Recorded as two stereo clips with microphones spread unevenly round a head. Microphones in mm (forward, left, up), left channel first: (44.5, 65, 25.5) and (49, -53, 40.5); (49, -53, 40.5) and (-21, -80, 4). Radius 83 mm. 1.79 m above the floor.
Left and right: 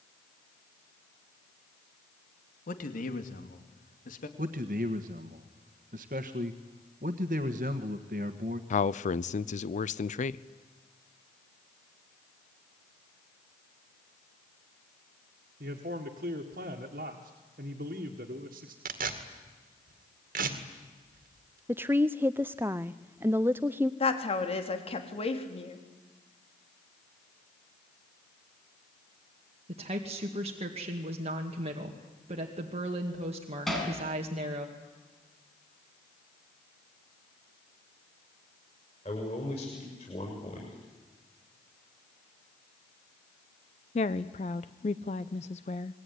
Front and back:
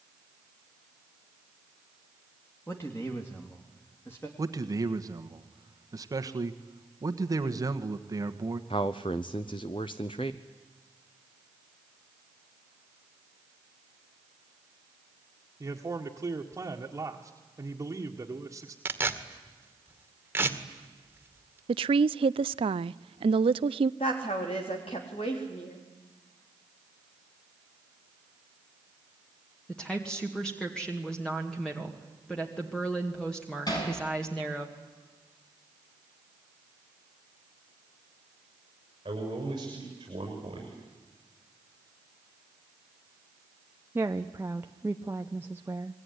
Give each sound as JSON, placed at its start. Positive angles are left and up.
{"t": 2.7, "sound": "a man speaking", "azimuth_deg": 90, "distance_m": 2.5}
{"t": 4.4, "sound": "a man speaking", "azimuth_deg": -105, "distance_m": 1.4}
{"t": 8.7, "sound": "a man speaking", "azimuth_deg": 70, "distance_m": 0.7}
{"t": 15.6, "sound": "a man speaking", "azimuth_deg": -105, "distance_m": 1.9}
{"t": 18.9, "sound": "tearing paper", "azimuth_deg": -90, "distance_m": 2.5}
{"t": 21.7, "sound": "a woman speaking", "azimuth_deg": -155, "distance_m": 0.6}
{"t": 24.0, "sound": "a woman speaking", "azimuth_deg": 55, "distance_m": 3.5}
{"t": 29.7, "sound": "a woman speaking", "azimuth_deg": -55, "distance_m": 2.5}
{"t": 33.7, "sound": "hammering", "azimuth_deg": 5, "distance_m": 7.5}
{"t": 39.0, "sound": "a man speaking", "azimuth_deg": 145, "distance_m": 7.0}
{"t": 44.0, "sound": "a woman speaking", "azimuth_deg": 105, "distance_m": 0.7}